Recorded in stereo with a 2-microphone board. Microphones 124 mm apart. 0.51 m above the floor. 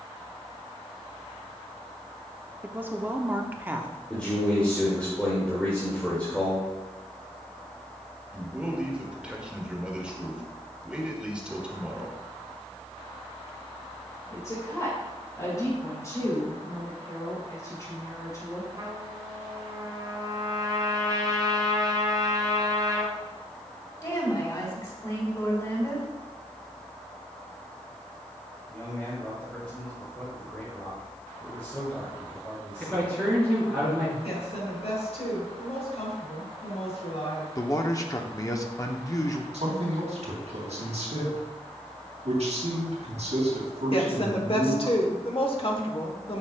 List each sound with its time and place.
2.6 s a woman speaking: 15° right (ahead or behind), 0.7 m
4.1 s a man speaking: 10° left (ahead or behind), 1.8 m
8.3 s a man speaking: 10° right (ahead or behind), 1.6 m
14.3 s a woman speaking: 25° left (ahead or behind), 3.5 m
18.7 s a trumpet: 35° right (ahead or behind), 1.5 m
24.0 s a woman speaking: 30° left (ahead or behind), 3 m
28.7 s a man speaking: 15° left (ahead or behind), 2.5 m
32.8 s a man speaking: 10° left (ahead or behind), 4 m
34.2 s a woman speaking: 65° left (ahead or behind), 4 m
37.5 s a man speaking: 30° left (ahead or behind), 0.8 m
39.5 s a man speaking: 75° right (ahead or behind), 3 m
43.9 s a woman speaking: 50° left (ahead or behind), 1.1 m